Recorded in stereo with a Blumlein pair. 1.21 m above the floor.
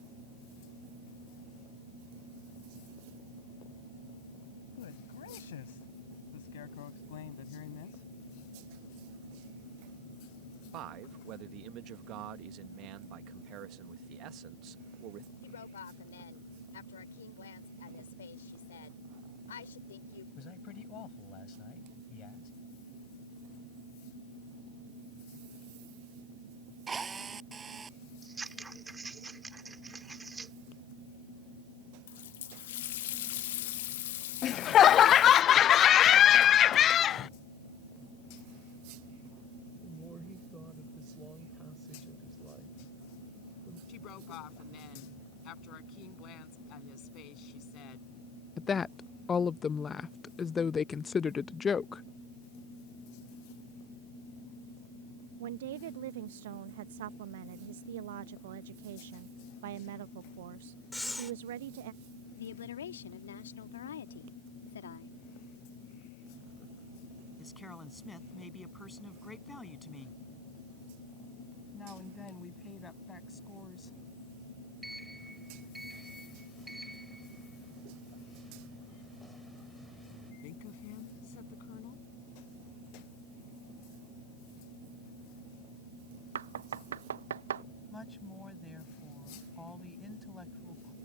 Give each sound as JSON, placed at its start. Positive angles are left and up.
{"t": 4.8, "sound": "a man speaking", "azimuth_deg": 60}
{"t": 10.7, "sound": "a man speaking", "azimuth_deg": -35}
{"t": 15.4, "sound": "a woman speaking", "azimuth_deg": 65}
{"t": 20.4, "sound": "a man speaking", "azimuth_deg": 35}
{"t": 26.9, "sound": "a drill", "azimuth_deg": -15}
{"t": 28.2, "sound": "scissors", "azimuth_deg": -10}
{"t": 32.1, "sound": "a running tap", "azimuth_deg": 55}
{"t": 34.4, "sound": "laughter", "azimuth_deg": 30}
{"t": 39.8, "sound": "a woman speaking", "azimuth_deg": -10}
{"t": 43.9, "sound": "a woman speaking", "azimuth_deg": 35}
{"t": 48.6, "sound": "a woman speaking", "azimuth_deg": 20}
{"t": 55.4, "sound": "a woman speaking", "azimuth_deg": -55}
{"t": 60.9, "sound": "breathing", "azimuth_deg": 5}
{"t": 62.4, "sound": "a woman speaking", "azimuth_deg": 65}
{"t": 67.4, "sound": "a man speaking", "azimuth_deg": 5}
{"t": 71.7, "sound": "a woman speaking", "azimuth_deg": 15}
{"t": 74.8, "sound": "a sliding door", "azimuth_deg": 0}
{"t": 80.4, "sound": "a woman speaking", "azimuth_deg": 50}
{"t": 86.3, "sound": "knocking", "azimuth_deg": -65}
{"t": 87.9, "sound": "a woman speaking", "azimuth_deg": 5}